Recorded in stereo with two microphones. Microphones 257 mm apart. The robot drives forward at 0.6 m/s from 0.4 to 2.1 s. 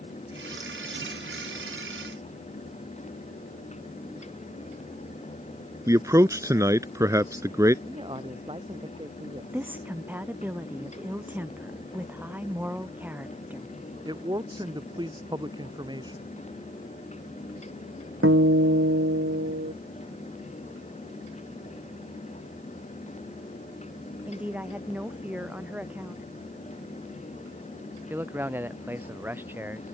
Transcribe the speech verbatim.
We approach tonight perhaps the great... This compatibility of ill temper with high moral character. It works and depletes public information. Indeed, I had no fear on her account. She looked around at that place of rush chairs.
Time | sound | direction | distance
5.9 | a man speaking | 15° right (ahead or behind) | ?
7.8 | a man speaking | 20° right (ahead or behind) | ?
9.5 | a woman speaking | 5° right (ahead or behind) | ?
14.1 | a man speaking | 15° right (ahead or behind) | ?
18.2 | a guitar | 55° right (ahead or behind) | ?
24.3 | a woman speaking | 5° right (ahead or behind) | ?
28.1 | a man speaking | 10° right (ahead or behind) | ?